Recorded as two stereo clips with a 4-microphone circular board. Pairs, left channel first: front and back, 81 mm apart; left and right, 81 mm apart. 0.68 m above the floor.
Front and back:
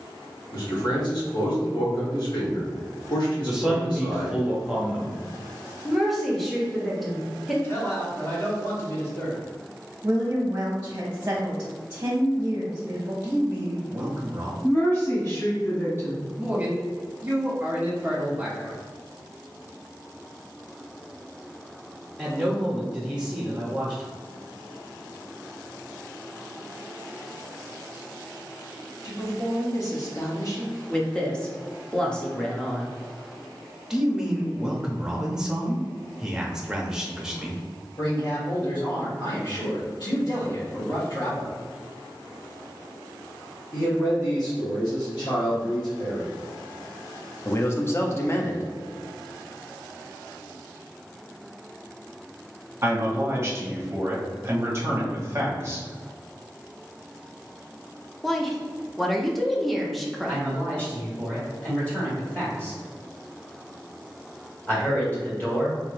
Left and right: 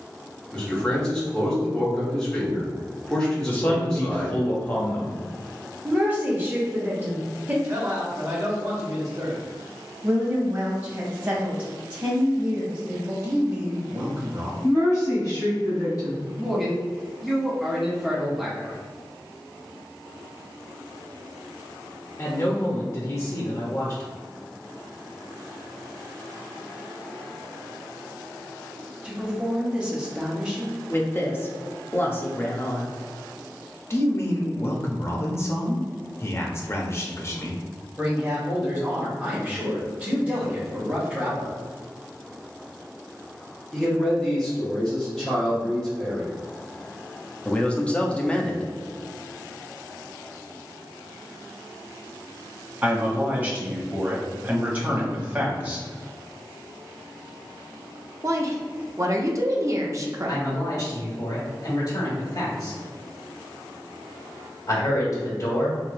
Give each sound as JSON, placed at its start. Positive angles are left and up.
{"t": 0.5, "sound": "a man speaking", "azimuth_deg": 10, "distance_m": 1.7}
{"t": 3.5, "sound": "a man speaking", "azimuth_deg": 105, "distance_m": 1.0}
{"t": 5.8, "sound": "a woman speaking", "azimuth_deg": -90, "distance_m": 1.0}
{"t": 7.6, "sound": "a man speaking", "azimuth_deg": -50, "distance_m": 1.6}
{"t": 10.0, "sound": "a woman speaking", "azimuth_deg": -135, "distance_m": 0.8}
{"t": 13.2, "sound": "a man speaking", "azimuth_deg": -125, "distance_m": 1.0}
{"t": 14.6, "sound": "a woman speaking", "azimuth_deg": 55, "distance_m": 1.8}
{"t": 16.4, "sound": "a man speaking", "azimuth_deg": -175, "distance_m": 1.2}
{"t": 22.2, "sound": "a man speaking", "azimuth_deg": 110, "distance_m": 0.6}
{"t": 29.0, "sound": "a woman speaking", "azimuth_deg": -20, "distance_m": 1.0}
{"t": 30.9, "sound": "a woman speaking", "azimuth_deg": 65, "distance_m": 0.6}
{"t": 33.9, "sound": "a man speaking", "azimuth_deg": 105, "distance_m": 0.7}
{"t": 38.0, "sound": "a man speaking", "azimuth_deg": -20, "distance_m": 1.7}
{"t": 43.7, "sound": "a man speaking", "azimuth_deg": 5, "distance_m": 1.3}
{"t": 47.5, "sound": "a man speaking", "azimuth_deg": 25, "distance_m": 0.5}
{"t": 52.8, "sound": "a man speaking", "azimuth_deg": -145, "distance_m": 0.8}
{"t": 58.2, "sound": "a woman speaking", "azimuth_deg": -90, "distance_m": 0.7}
{"t": 60.3, "sound": "a man speaking", "azimuth_deg": 65, "distance_m": 1.7}
{"t": 64.7, "sound": "a man speaking", "azimuth_deg": 65, "distance_m": 1.7}